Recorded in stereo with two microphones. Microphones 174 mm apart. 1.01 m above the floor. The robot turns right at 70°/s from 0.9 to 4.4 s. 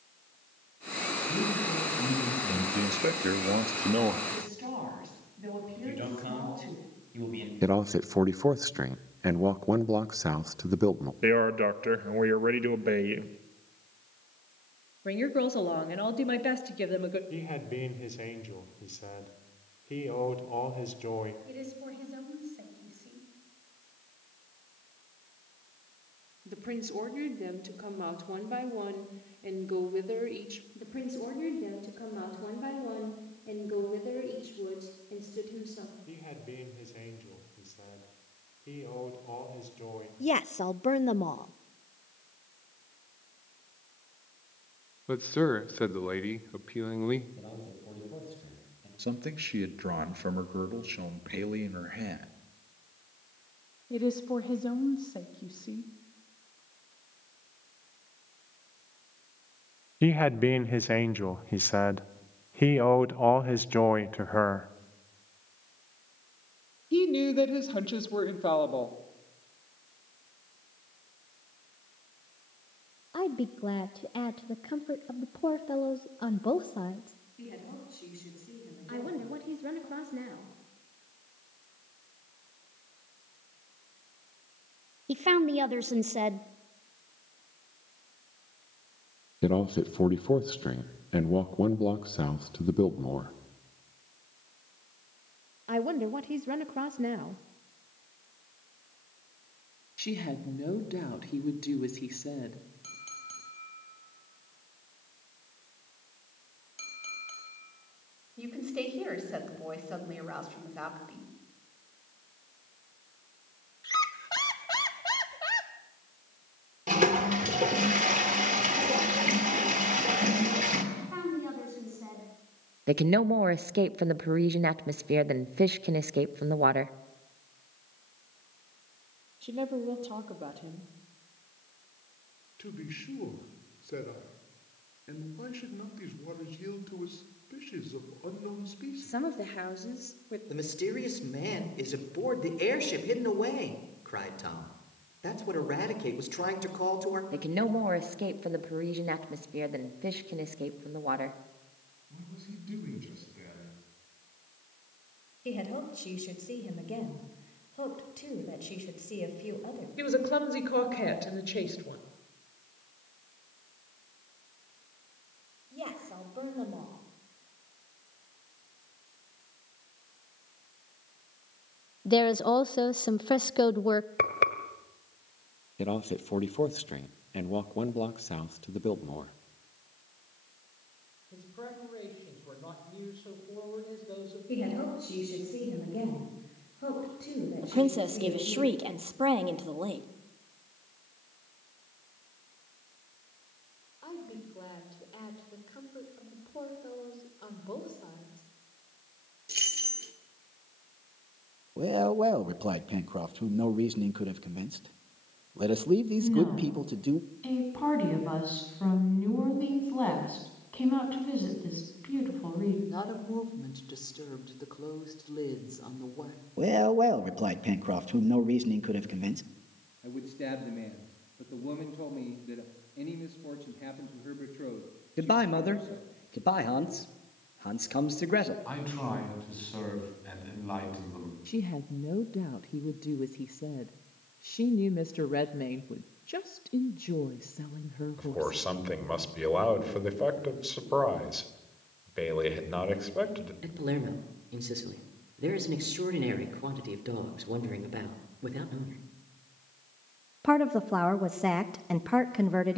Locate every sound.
1.3 s a man speaking: 90° left, 6 m; by 2.6 s 175° right, 6 m
2.8 s a man speaking: 125° right, 1.1 m; by 4.2 s 20° right, 1.1 m
4.3 s a woman speaking: 50° right (ahead or behind), 9.5 m; by 6.8 s 55° right (ahead or behind), 9.5 m
5.8 s a man speaking: 55° right (ahead or behind), 6.5 m
7.6 s a man speaking: 20° right (ahead or behind), 0.5 m
11.2 s a man speaking: 65° right (ahead or behind), 1.0 m
15.1 s a woman speaking: 65° left (ahead or behind), 1.9 m
17.3 s a man speaking: 45° left (ahead or behind), 2.5 m
21.4 s a woman speaking: 70° right (ahead or behind), 6 m
26.4 s a woman speaking: 60° right (ahead or behind), 2.5 m
30.8 s a woman speaking: 70° left (ahead or behind), 3 m
36.1 s a man speaking: 45° left (ahead or behind), 3.5 m
40.2 s a woman speaking: 40° left (ahead or behind), 0.6 m
45.1 s a man speaking: 10° left (ahead or behind), 0.8 m
47.4 s a man speaking: 35° left (ahead or behind), 5 m
49.0 s a man speaking: 70° right (ahead or behind), 1.4 m
53.9 s a woman speaking: 25° left (ahead or behind), 1.7 m
60.0 s a man speaking: 10° left (ahead or behind), 0.6 m
66.9 s a woman speaking: 30° left (ahead or behind), 1.9 m
73.1 s a woman speaking: 30° left (ahead or behind), 0.8 m
77.4 s a woman speaking: 60° left (ahead or behind), 9 m
78.9 s a woman speaking: 70° right (ahead or behind), 2.5 m
85.1 s a woman speaking: 40° right (ahead or behind), 0.7 m
89.4 s a man speaking: 30° left (ahead or behind), 0.7 m
95.7 s a woman speaking: 50° right (ahead or behind), 0.8 m
100.0 s a woman speaking: 60° left (ahead or behind), 1.9 m
102.8 s a clink: 35° left (ahead or behind), 4.5 m
108.4 s a woman speaking: 5° right (ahead or behind), 6 m
113.8 s a squeak: 20° left (ahead or behind), 1.5 m
116.9 s a toilet flushing: 50° right (ahead or behind), 2.5 m
120.9 s a woman speaking: 15° right (ahead or behind), 10 m
122.9 s a woman speaking: 70° right (ahead or behind), 0.5 m
129.4 s a woman speaking: 35° right (ahead or behind), 2 m
132.6 s a man speaking: 65° left (ahead or behind), 3.5 m
139.0 s a woman speaking: 65° left (ahead or behind), 2 m
140.5 s a man speaking: 80° left, 3.5 m
147.3 s a woman speaking: 65° right (ahead or behind), 1.7 m
152.1 s a man speaking: 60° right (ahead or behind), 8 m
155.4 s a woman speaking: 50° left (ahead or behind), 4 m
160.0 s a woman speaking: 75° left (ahead or behind), 3 m
165.7 s a woman speaking: 35° right (ahead or behind), 5 m
172.1 s a woman speaking: 25° left (ahead or behind), 0.5 m
174.2 s frying: 65° left (ahead or behind), 1.6 m
175.8 s a man speaking: 35° left (ahead or behind), 0.8 m
181.3 s a man speaking: 25° left (ahead or behind), 4.5 m
184.5 s a woman speaking: 75° left (ahead or behind), 6.5 m
187.6 s a woman speaking: 35° right (ahead or behind), 1.7 m
194.0 s a woman speaking: 30° left (ahead or behind), 4.5 m
199.5 s keys jangling: 65° right (ahead or behind), 1.9 m
201.8 s a man speaking: 30° right (ahead or behind), 0.7 m
206.2 s a woman speaking: 10° left (ahead or behind), 8 m
212.9 s a woman speaking: 25° left (ahead or behind), 3 m
216.6 s a man speaking: 45° right (ahead or behind), 1.2 m
220.0 s a man speaking: 65° left (ahead or behind), 2 m
225.2 s a man speaking: 65° left (ahead or behind), 1.2 m
228.7 s a man speaking: 10° left (ahead or behind), 8.5 m
231.4 s a woman speaking: 60° left (ahead or behind), 0.7 m
238.2 s a man speaking: centre (ahead or behind), 3.5 m
243.6 s a man speaking: 75° right (ahead or behind), 3 m
250.4 s a woman speaking: 5° right (ahead or behind), 0.9 m